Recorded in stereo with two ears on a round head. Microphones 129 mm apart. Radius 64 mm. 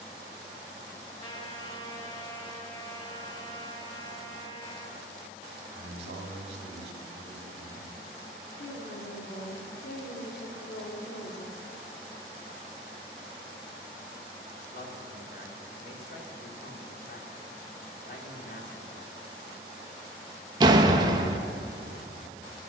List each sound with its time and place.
1.2 s a trumpet: 30° left (ahead or behind), 1.5 m
5.7 s a man speaking: 85° right, 2.5 m
8.6 s a woman speaking: 75° left (ahead or behind), 2.5 m
14.7 s a man speaking: 70° left (ahead or behind), 2.5 m
20.6 s a door slam: 30° right (ahead or behind), 1.0 m